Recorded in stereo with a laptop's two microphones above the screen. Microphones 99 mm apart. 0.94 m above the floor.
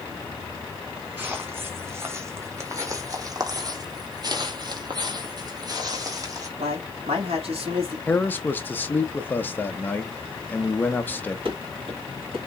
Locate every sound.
1.2 s footsteps: 25° right (ahead or behind), 2.5 m; by 6.5 s 35° right (ahead or behind), 1.7 m
6.6 s a man speaking: 75° right (ahead or behind), 2.0 m
8.1 s a man speaking: 20° left (ahead or behind), 0.6 m
11.4 s running footsteps: 65° right (ahead or behind), 3.5 m